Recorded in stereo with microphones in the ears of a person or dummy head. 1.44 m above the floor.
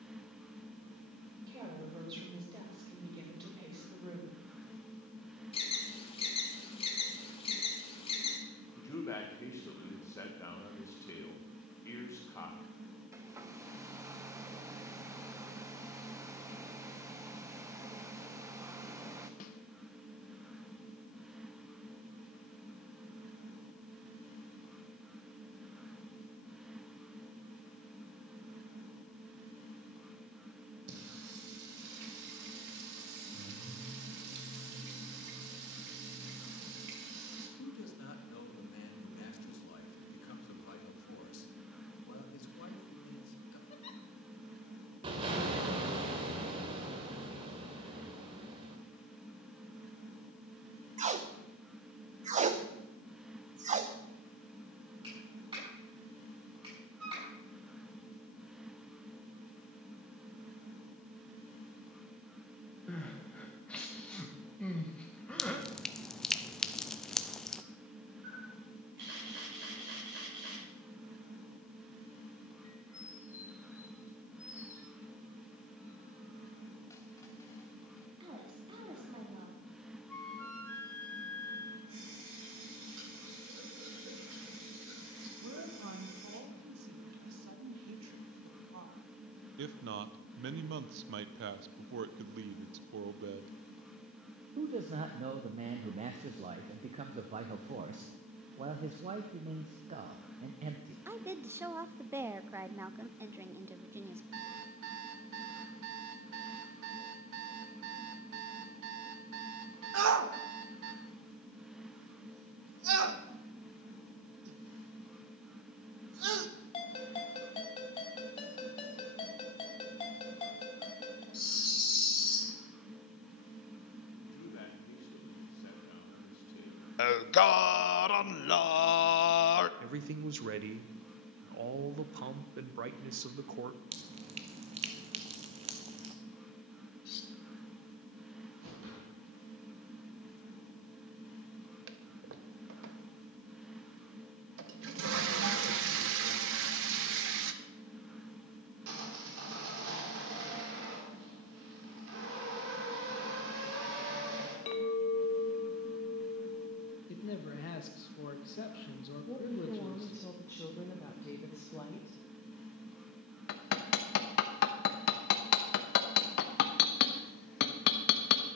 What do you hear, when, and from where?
1.5 s a woman speaking: 25° right (ahead or behind), 7 m
5.5 s an alarm: 30° left (ahead or behind), 1.8 m
8.8 s a man speaking: 15° left (ahead or behind), 1.9 m
13.1 s a hair dryer: 10° right (ahead or behind), 0.9 m
19.4 s a snare drum: 40° left (ahead or behind), 1.2 m
30.9 s singing: 65° right (ahead or behind), 2.5 m
37.6 s a man speaking: 70° left (ahead or behind), 2.5 m
43.7 s a giggle: 35° left (ahead or behind), 1.3 m
45.0 s an explosion: 30° right (ahead or behind), 2.5 m
51.0 s tape being pulled: 35° right (ahead or behind), 0.9 m
55.0 s a clap: 25° right (ahead or behind), 8 m
57.0 s a flute: 80° right, 1.8 m
62.9 s crying: 10° left (ahead or behind), 1.6 m
65.4 s dripping: 5° left (ahead or behind), 0.6 m
68.2 s a camera shutter: 60° right (ahead or behind), 6.5 m
72.6 s a squeak: 20° left (ahead or behind), 1.2 m
78.2 s a woman speaking: 30° right (ahead or behind), 4 m
80.1 s a flute: 10° left (ahead or behind), 3 m
81.9 s a running tap: 80° right, 9.5 m
85.4 s a woman speaking: 85° right, 2.5 m
89.6 s a man speaking: 65° right (ahead or behind), 0.6 m
94.6 s a man speaking: 35° right (ahead or behind), 1.0 m
101.0 s a woman speaking: 10° right (ahead or behind), 0.6 m
104.3 s an alarm clock: 60° right (ahead or behind), 1.0 m
109.9 s a shout: 75° right (ahead or behind), 1.3 m
116.7 s a ringtone: 30° left (ahead or behind), 3 m
121.3 s a rattle: 25° left (ahead or behind), 3 m
124.2 s a man speaking: 80° left, 1.3 m
127.0 s singing: 65° left (ahead or behind), 0.5 m
129.8 s a man speaking: 60° right (ahead or behind), 0.9 m
133.9 s dripping: 30° right (ahead or behind), 0.8 m
137.1 s cutlery clinking: 55° left (ahead or behind), 1.0 m
138.6 s a whoosh: 80° right, 5.5 m
141.9 s a toilet flushing: 65° right (ahead or behind), 1.3 m
148.9 s sawing: 70° right (ahead or behind), 4 m
154.7 s a clink: 40° left (ahead or behind), 1.0 m
157.1 s a man speaking: 55° left (ahead or behind), 1.1 m
159.3 s a woman speaking: 15° left (ahead or behind), 1.4 m
163.5 s hammering: 60° left (ahead or behind), 1.0 m